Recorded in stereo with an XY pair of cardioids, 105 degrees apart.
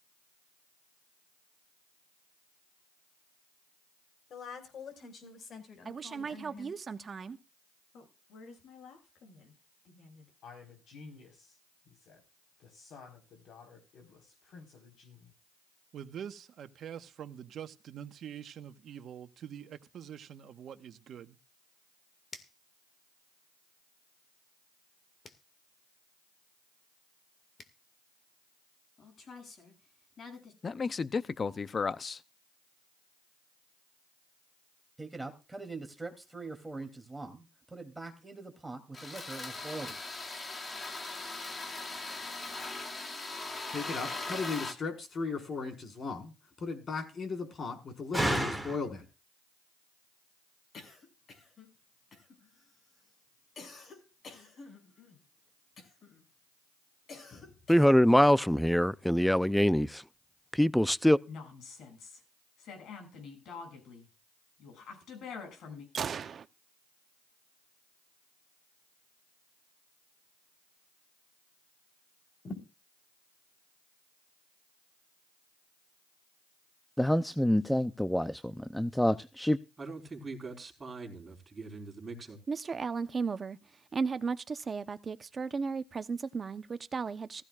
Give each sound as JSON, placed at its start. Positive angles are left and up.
{"t": 4.3, "sound": "a woman speaking", "azimuth_deg": 60, "distance_m": 4.0}
{"t": 5.8, "sound": "a woman speaking", "azimuth_deg": -35, "distance_m": 1.5}
{"t": 7.9, "sound": "a woman speaking", "azimuth_deg": 70, "distance_m": 9.0}
{"t": 10.4, "sound": "a man speaking", "azimuth_deg": 65, "distance_m": 4.5}
{"t": 15.9, "sound": "a man speaking", "azimuth_deg": -60, "distance_m": 1.3}
{"t": 22.3, "sound": "a finger snap", "azimuth_deg": 30, "distance_m": 2.0}
{"t": 29.0, "sound": "a woman speaking", "azimuth_deg": 45, "distance_m": 8.5}
{"t": 30.6, "sound": "a man speaking", "azimuth_deg": 35, "distance_m": 0.7}
{"t": 35.0, "sound": "a man speaking", "azimuth_deg": -10, "distance_m": 3.0}
{"t": 38.9, "sound": "sawing", "azimuth_deg": 30, "distance_m": 2.5}
{"t": 43.7, "sound": "a man speaking", "azimuth_deg": 40, "distance_m": 5.0}
{"t": 48.1, "sound": "a door slam", "azimuth_deg": 0, "distance_m": 3.0}
{"t": 50.7, "sound": "a cough", "azimuth_deg": 45, "distance_m": 7.0}
{"t": 57.7, "sound": "a man speaking", "azimuth_deg": 5, "distance_m": 0.5}
{"t": 61.3, "sound": "a woman speaking", "azimuth_deg": 70, "distance_m": 8.0}
{"t": 66.0, "sound": "a gunshot", "azimuth_deg": -45, "distance_m": 0.8}
{"t": 72.5, "sound": "a thud", "azimuth_deg": 40, "distance_m": 3.5}
{"t": 77.0, "sound": "a man speaking", "azimuth_deg": 5, "distance_m": 0.7}
{"t": 79.8, "sound": "a man speaking", "azimuth_deg": -25, "distance_m": 4.5}
{"t": 82.5, "sound": "a woman speaking", "azimuth_deg": -35, "distance_m": 0.9}